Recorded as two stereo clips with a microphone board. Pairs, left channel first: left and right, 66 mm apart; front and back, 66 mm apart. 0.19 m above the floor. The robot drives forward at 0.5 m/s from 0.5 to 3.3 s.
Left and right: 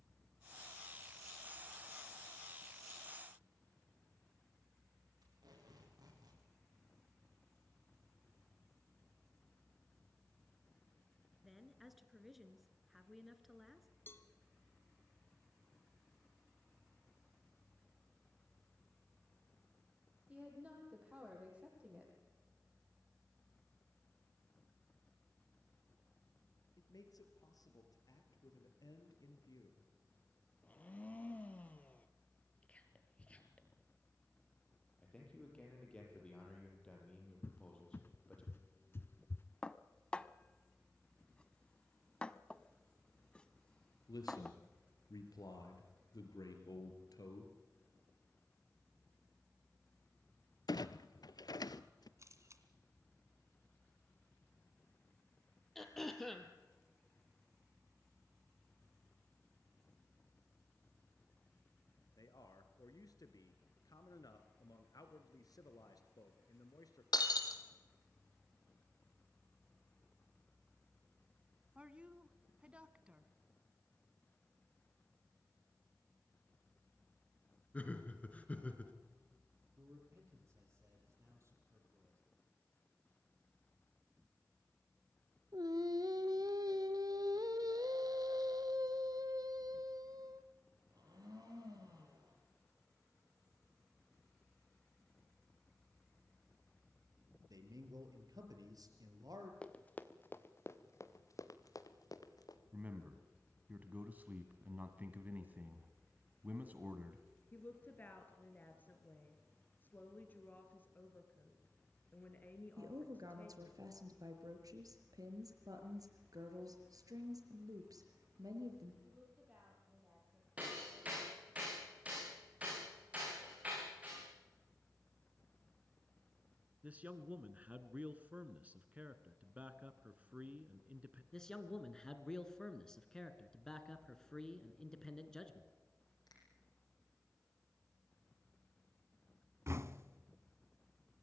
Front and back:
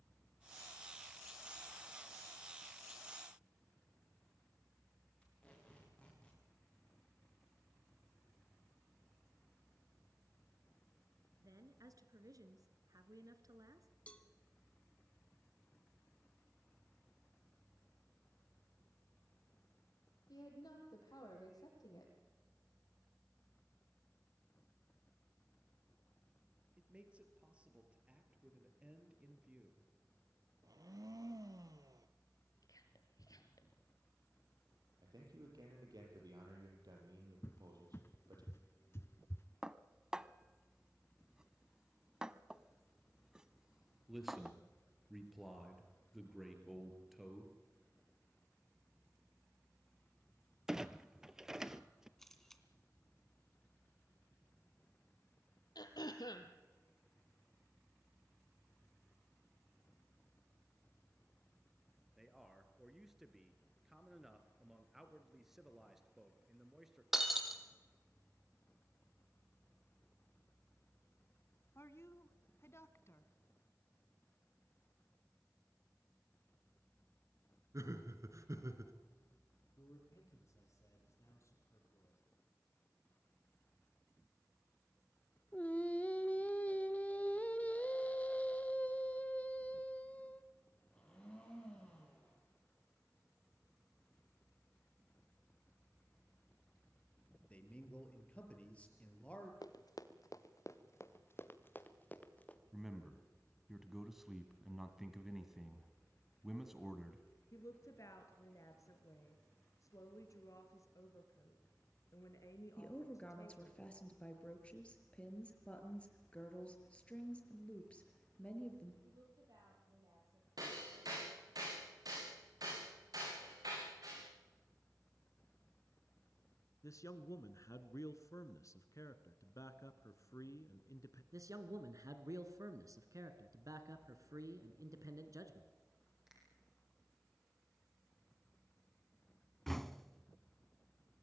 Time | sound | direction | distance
5.2 | tape being pulled | 75° right | 9.5 m
11.4 | a woman speaking | straight behind | 2.5 m
14.1 | a cowbell | 60° left | 1.5 m
20.3 | a woman speaking | 20° right | 8.5 m
26.8 | a man speaking | 110° left | 4.5 m
30.6 | a blender | 155° left | 2.0 m
32.6 | whispering | 20° left | 4 m
35.0 | a man speaking | 165° left | 7 m
37.4 | a cupboard door | 40° left | 0.8 m
39.6 | dishes clattering | 125° left | 0.8 m
44.1 | a man speaking | 90° left | 4.5 m
50.7 | a clunk | 95° left | 0.9 m
52.2 | a camera shutter | 85° right | 2.5 m
55.8 | throat clearing | 5° left | 2.5 m
62.2 | a man speaking | 95° left | 2.5 m
67.1 | breaking glass | 95° left | 3 m
71.8 | a woman speaking | 25° right | 1.4 m
77.7 | laughter | 155° left | 3 m
79.8 | a man speaking | 45° right | 7.5 m
85.5 | singing | 70° right | 1.3 m
90.9 | a blender | 75° right | 6.5 m
97.5 | a man speaking | 70° right | 5 m
99.6 | running footsteps | 15° left | 1.9 m
102.7 | a man speaking | 105° right | 1.7 m
107.5 | a woman speaking | 30° left | 3.5 m
112.8 | a woman speaking | 75° right | 4 m
119.0 | a woman speaking | 160° right | 7.5 m
120.6 | hammering | 160° right | 10 m
126.8 | a man speaking | 25° right | 1.8 m
131.3 | a man speaking | 170° left | 2.5 m
136.3 | a finger snap | 95° left | 7 m
139.7 | knocking | 85° right | 0.8 m